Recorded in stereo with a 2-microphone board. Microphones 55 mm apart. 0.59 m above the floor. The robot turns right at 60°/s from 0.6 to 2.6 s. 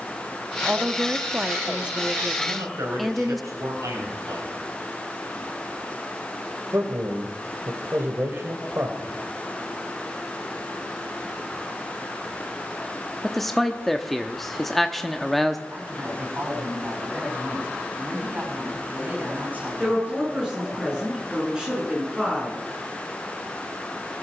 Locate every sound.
0.7 s a woman speaking: 25° right (ahead or behind), 0.8 m; by 3.4 s centre (ahead or behind), 0.8 m
2.4 s a man speaking: 75° right (ahead or behind), 4 m
6.7 s a man speaking: 45° right (ahead or behind), 2 m
13.2 s a man speaking: 5° left (ahead or behind), 0.9 m
15.7 s a man speaking: 35° right (ahead or behind), 6 m
19.8 s a woman speaking: 15° right (ahead or behind), 7.5 m